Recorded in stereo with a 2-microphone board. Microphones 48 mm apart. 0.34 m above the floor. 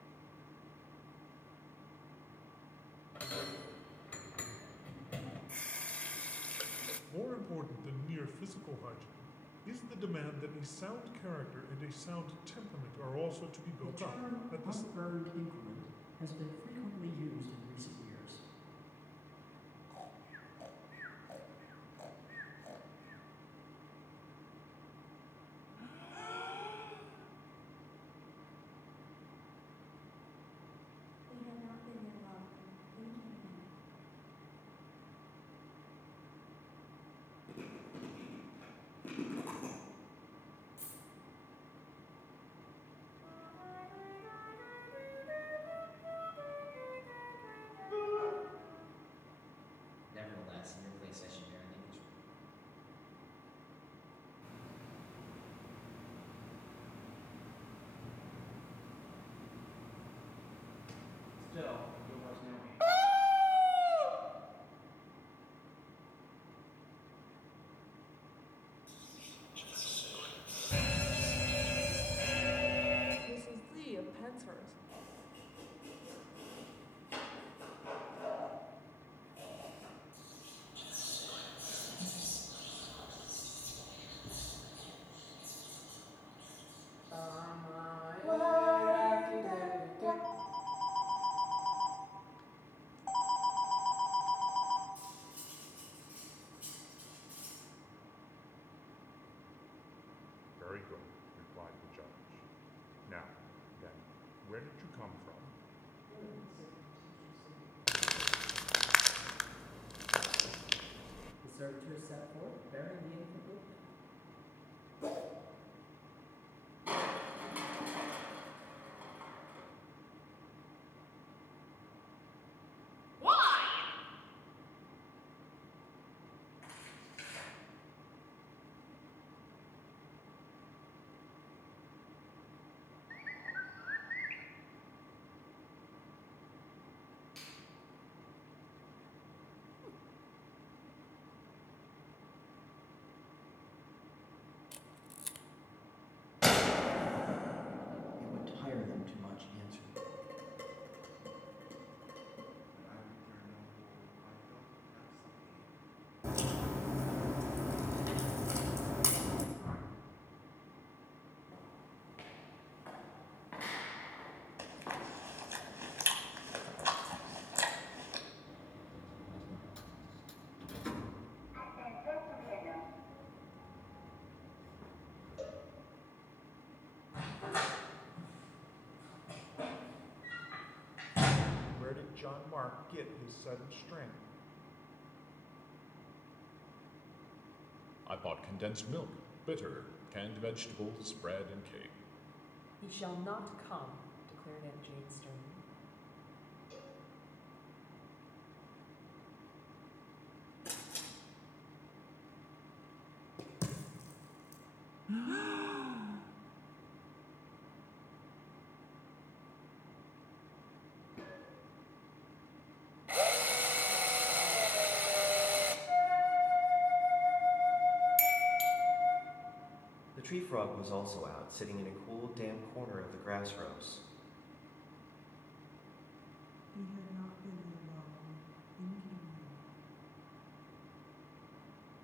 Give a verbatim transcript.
More important than mere physical hygiene is the demand that a sound character and a sound temperament are also to be built up. The term up-earned increment has been frequently used in recent years. We have not been involved in thinking. Nevertheless, in your play session here, I think it's still, you must know me. Panthers. Very good, replied the judge. Now, then, where did you come from? The servitor set forth, bearing the infant with him. Too much answer. Where did John Mark get his sudden strength? I bought condensed milk, bitter, canned vegetables, bread, and cake. He shall not come, declared Aunt Jane sternly. The tree frog was also out, sitting in a cool, damp corner of the grass rows. He had not been alone, thinking.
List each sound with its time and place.
3.1 s a bell: 35° left (ahead or behind), 2.0 m
5.5 s a running tap: 30° left (ahead or behind), 0.6 m
7.1 s a man speaking: 5° right (ahead or behind), 1.0 m
13.8 s a man speaking: 65° right (ahead or behind), 3 m
19.9 s snoring: 55° left (ahead or behind), 1.1 m
25.8 s a gasp: 65° left (ahead or behind), 0.9 m
31.3 s a woman speaking: 75° left (ahead or behind), 6.5 m
37.5 s chewing: 45° left (ahead or behind), 6.5 m
40.8 s a dropped coin: 60° left (ahead or behind), 4.5 m
43.2 s a flute: 45° right (ahead or behind), 1.7 m
47.9 s a shout: 60° left (ahead or behind), 4 m
50.1 s a man speaking: 15° right (ahead or behind), 6.5 m
54.4 s a hiss: 30° left (ahead or behind), 4 m
61.4 s a woman speaking: 20° right (ahead or behind), 4.5 m
62.8 s a scream: 45° right (ahead or behind), 1.4 m
68.9 s whispering: 35° left (ahead or behind), 2.5 m
70.7 s a fire alarm: 55° left (ahead or behind), 3 m
73.3 s a woman speaking: 10° left (ahead or behind), 1.1 m
74.9 s chopping: 50° left (ahead or behind), 7.5 m
80.1 s whispering: 45° left (ahead or behind), 4.5 m
87.1 s singing: 10° right (ahead or behind), 2.5 m
90.2 s a phone ringing: 15° left (ahead or behind), 1.4 m
95.0 s cutlery clinking: 35° right (ahead or behind), 5 m
100.6 s a man speaking: 10° right (ahead or behind), 0.8 m
106.1 s a woman speaking: 80° left, 8 m
107.9 s crumpling: 15° left (ahead or behind), 0.7 m
111.4 s a man speaking: 50° right (ahead or behind), 4.5 m
115.0 s a whoosh: 65° left (ahead or behind), 3 m
116.9 s crushing: 35° right (ahead or behind), 1.7 m
123.2 s a shout: 60° right (ahead or behind), 3 m
126.6 s tearing paper: 80° left, 7 m
133.1 s a bird: 35° left (ahead or behind), 1.0 m
137.4 s a finger snap: 5° left (ahead or behind), 5 m
139.8 s a cat meowing: 35° right (ahead or behind), 0.7 m
144.7 s a camera shutter: 10° left (ahead or behind), 0.7 m
146.4 s a gunshot: 5° left (ahead or behind), 0.9 m
148.2 s a man speaking: 20° right (ahead or behind), 3.5 m
150.0 s dishes clattering: 45° right (ahead or behind), 4 m
152.7 s a man speaking: 75° left (ahead or behind), 6 m
156.2 s a crack: 80° right, 3 m
159.6 s a whoosh: 45° left (ahead or behind), 8 m
161.5 s footsteps: 55° left (ahead or behind), 5.5 m; by 165.6 s 20° left (ahead or behind), 5.5 m
164.6 s chewing: 65° right (ahead or behind), 1.3 m
168.5 s a sliding door: 20° left (ahead or behind), 2 m
175.4 s a cowbell: 5° right (ahead or behind), 5.5 m
177.1 s a dog barking: 70° left (ahead or behind), 7 m
181.8 s a man speaking: 35° left (ahead or behind), 1.2 m
188.1 s a man speaking: 15° right (ahead or behind), 1.0 m
192.8 s a woman speaking: 45° left (ahead or behind), 1.4 m
196.7 s a cowbell: 30° left (ahead or behind), 3 m
200.7 s a camera shutter: 55° left (ahead or behind), 5 m
203.4 s a crack: 65° left (ahead or behind), 2 m
205.1 s a gasp: 80° right, 0.5 m
211.2 s a gunshot: 35° left (ahead or behind), 2.0 m
213.1 s a drill: 40° right (ahead or behind), 1.1 m
215.8 s a flute: 75° left (ahead or behind), 4 m
218.2 s a chime: centre (ahead or behind), 2 m
220.2 s a man speaking: 35° left (ahead or behind), 1.6 m
226.7 s a woman speaking: 75° right (ahead or behind), 3 m